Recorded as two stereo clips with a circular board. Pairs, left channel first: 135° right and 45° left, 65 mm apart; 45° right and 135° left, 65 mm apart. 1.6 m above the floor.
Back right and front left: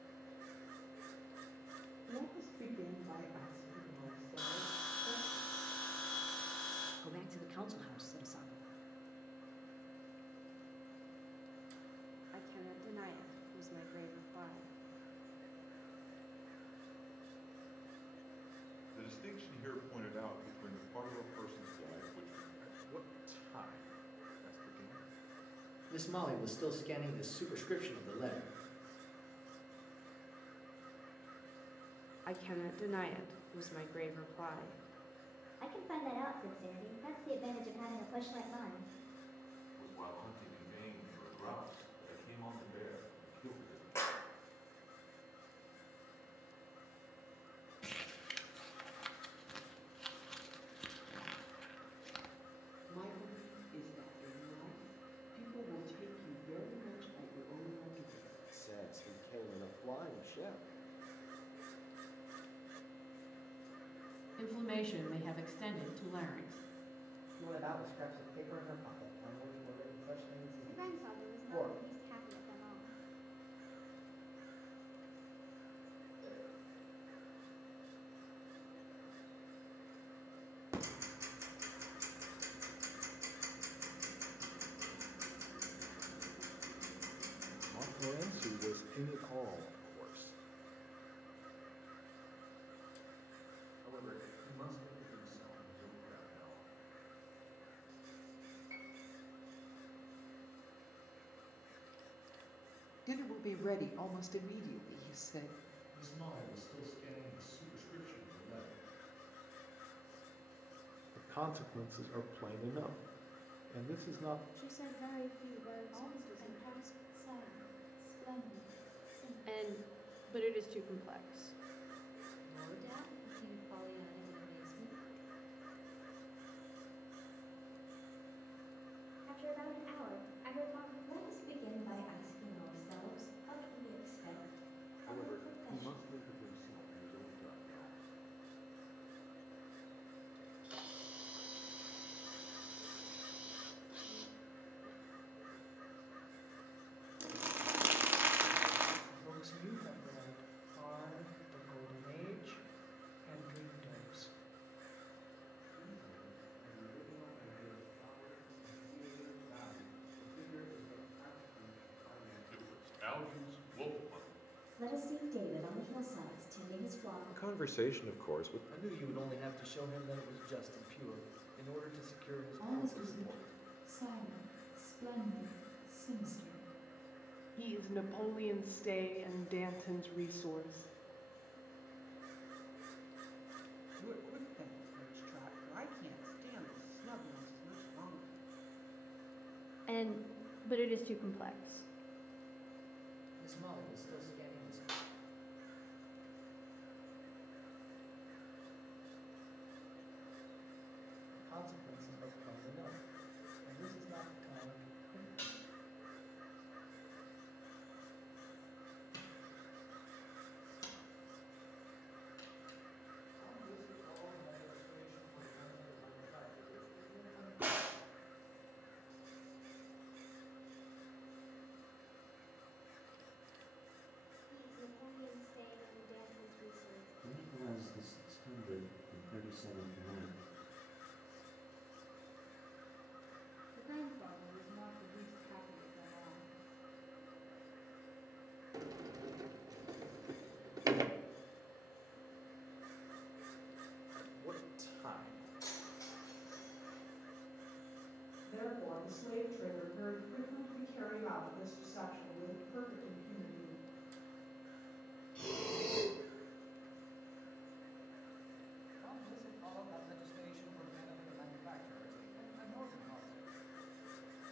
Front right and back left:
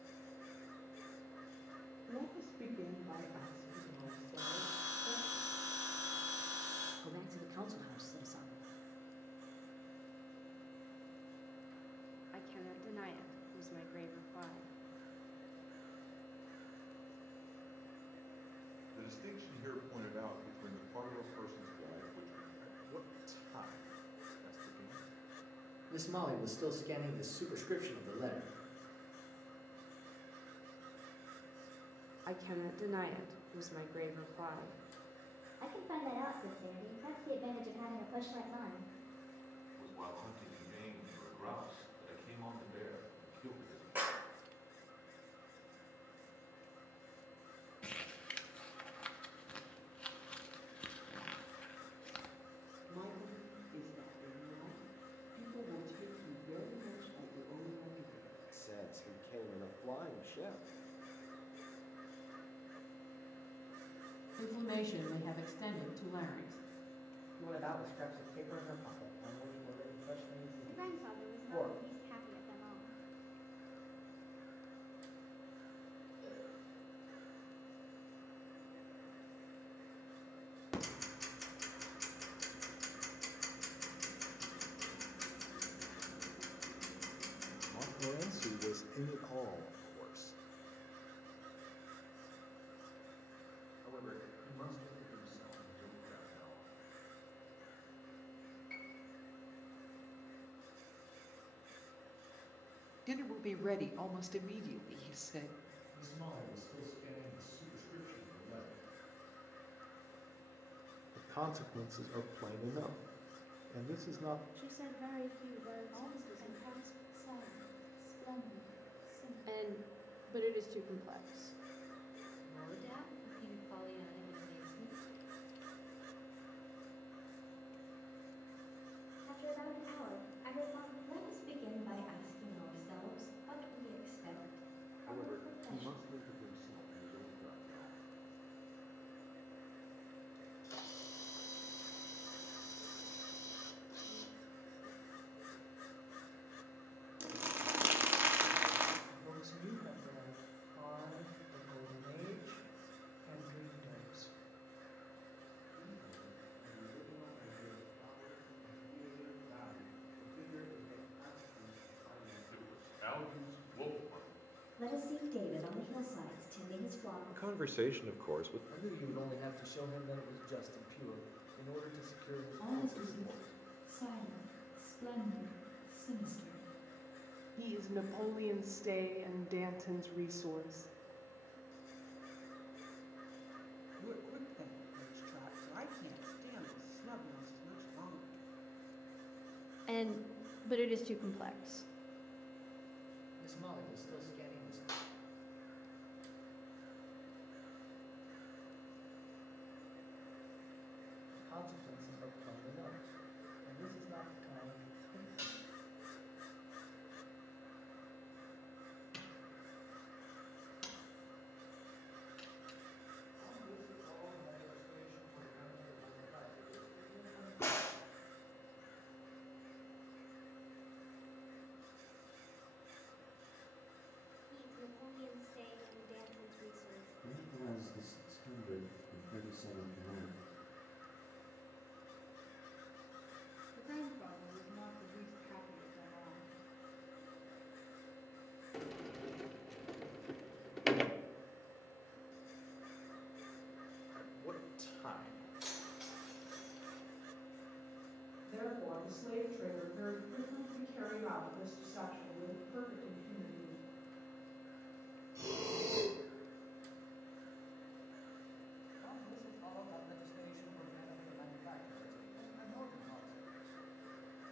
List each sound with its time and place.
2.1 s a woman speaking: 75° left, 0.8 m; by 5.4 s 70° left, 2.5 m
4.4 s a bell: 155° left, 5 m
7.0 s a man speaking: 125° left, 0.9 m
12.3 s a woman speaking: 30° left, 0.9 m
18.9 s a man speaking: 155° left, 1.2 m
22.6 s a man speaking: 110° left, 1.0 m
25.9 s a man speaking: 150° left, 1.3 m
32.3 s a woman speaking: 155° left, 0.8 m
35.6 s a woman speaking: 140° left, 1.1 m
39.8 s a man speaking: 160° right, 2.5 m
44.0 s a clap: 170° right, 1.9 m
47.8 s crumpling: 65° right, 0.6 m
52.9 s a woman speaking: 150° left, 3.5 m
58.5 s a man speaking: 95° right, 0.8 m
64.4 s a woman speaking: 55° right, 1.7 m
67.4 s a man speaking: 40° left, 1.9 m
70.7 s a woman speaking: 80° left, 0.6 m
76.2 s a cowbell: 60° left, 4 m
80.7 s ticking: 40° left, 1.7 m
87.7 s a man speaking: 10° right, 0.5 m
93.8 s a man speaking: 25° left, 4 m
98.7 s a piano: 35° left, 3 m
103.1 s a woman speaking: 135° right, 0.8 m
105.9 s a man speaking: 145° left, 5 m
111.2 s a man speaking: 100° left, 0.7 m
114.5 s a woman speaking: 170° right, 0.7 m
115.9 s a woman speaking: 15° right, 4.5 m
119.5 s a woman speaking: 120° left, 0.7 m
122.4 s a woman speaking: 15° left, 1.4 m
129.3 s a woman speaking: 15° right, 1.8 m
131.0 s a woman speaking: 160° right, 4 m
135.1 s a man speaking: straight behind, 0.6 m
140.3 s a camera shutter: 20° right, 1.0 m
147.2 s crumpling: 90° left, 0.7 m
149.1 s a woman speaking: 135° left, 1.6 m
155.8 s a man speaking: 175° left, 4 m
162.5 s a man speaking: 40° right, 2.5 m
164.8 s a woman speaking: 20° left, 4 m
167.3 s a man speaking: 175° right, 0.5 m
168.7 s a man speaking: 55° right, 1.4 m
172.6 s a woman speaking: 20° left, 4.5 m
177.6 s a woman speaking: 165° left, 0.8 m
184.0 s a woman speaking: 95° left, 1.3 m
189.9 s a woman speaking: 115° right, 0.5 m
193.4 s a man speaking: 30° left, 4 m
194.9 s a snare drum: 45° right, 1.8 m
201.3 s a man speaking: 80° left, 1.6 m
205.4 s dishes clattering: 175° left, 1.8 m
209.1 s a camera shutter: 130° right, 2.5 m
213.4 s a man speaking: 170° right, 4 m
217.6 s a crack: 5° right, 1.1 m
224.5 s a woman speaking: 140° right, 1.4 m
227.2 s a man speaking: 30° right, 1.8 m
233.8 s a woman speaking: 40° left, 4 m
238.7 s a sliding door: 40° left, 0.6 m
244.2 s a man speaking: 25° left, 1.5 m
245.6 s keys jangling: 145° right, 4.5 m
248.5 s a woman speaking: 155° right, 4.5 m
255.3 s breathing: 155° left, 3.5 m
259.0 s a man speaking: 35° right, 2.5 m